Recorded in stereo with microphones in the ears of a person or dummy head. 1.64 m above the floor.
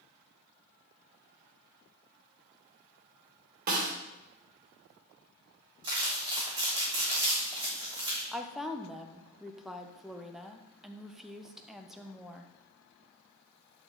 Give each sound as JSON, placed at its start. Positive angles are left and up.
{"t": 3.7, "sound": "a snare drum", "side_deg": -45, "distance_m": 3.5}
{"t": 5.8, "sound": "crumpling", "side_deg": -30, "distance_m": 3.0}
{"t": 8.3, "sound": "a woman speaking", "side_deg": 0, "distance_m": 0.9}